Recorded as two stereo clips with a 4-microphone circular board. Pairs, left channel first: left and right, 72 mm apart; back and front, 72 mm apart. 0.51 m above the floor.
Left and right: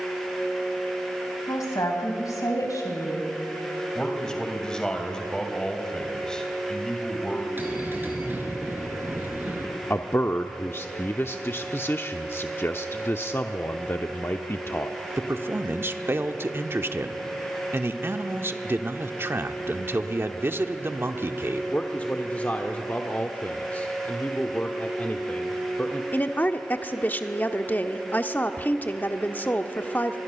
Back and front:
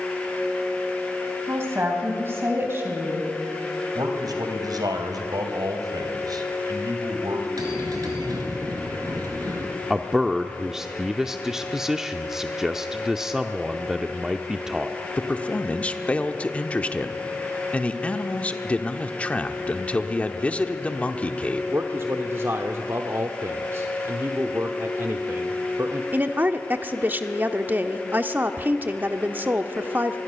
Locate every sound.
1.5 s a woman speaking: 55° left, 4.5 m
4.0 s a man speaking: 10° left, 3 m
7.6 s a bell: 30° right, 4 m
9.9 s a man speaking: 80° left, 0.7 m
15.2 s a man speaking: 120° right, 1.0 m
21.7 s a man speaking: 30° left, 1.0 m
26.1 s a woman speaking: 45° left, 0.9 m